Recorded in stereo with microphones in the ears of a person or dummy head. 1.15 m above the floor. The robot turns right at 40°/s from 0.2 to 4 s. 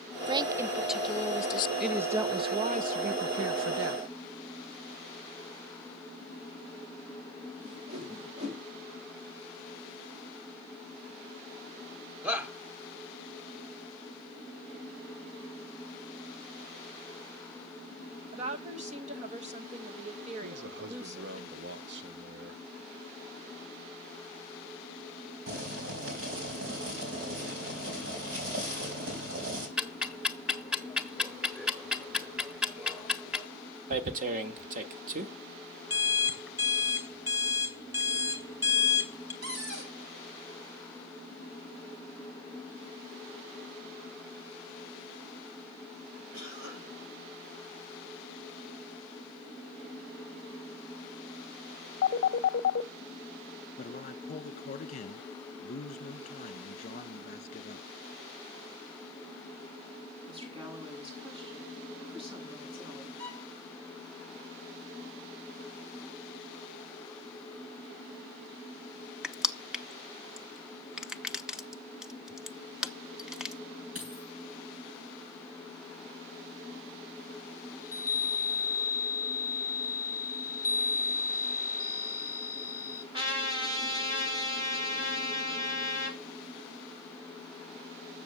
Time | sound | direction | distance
0.3 | a woman speaking | 30° right | 0.5 m
1.8 | a woman speaking | straight behind | 1.0 m
7.6 | a whoosh | 35° right (ahead or behind) | 4.5 m
12.2 | a shout | 5° right (ahead or behind) | 0.8 m
18.3 | a woman speaking | 35° right (ahead or behind) | 1.4 m
20.4 | a man speaking | 60° right (ahead or behind) | 1.0 m
25.5 | boiling | 85° right | 4.5 m
29.8 | ticking | centre (ahead or behind) | 1.1 m
33.9 | tearing paper | 50° right (ahead or behind) | 1.2 m
35.9 | an alarm clock | 15° right (ahead or behind) | 2.5 m
39.4 | a cupboard door | 65° right (ahead or behind) | 2 m
46.3 | a cough | 55° right (ahead or behind) | 7 m
52.0 | a phone ringing | 50° left (ahead or behind) | 0.8 m
53.8 | a man speaking | 40° left (ahead or behind) | 1.5 m
60.3 | a woman speaking | 30° right (ahead or behind) | 8 m
63.2 | a violin | 10° left (ahead or behind) | 2.5 m
69.2 | crushing | centre (ahead or behind) | 0.8 m
74.0 | a dropped coin | 40° right (ahead or behind) | 7 m
77.8 | a chime | 20° left (ahead or behind) | 1.6 m
83.1 | a trumpet | 30° right (ahead or behind) | 4.5 m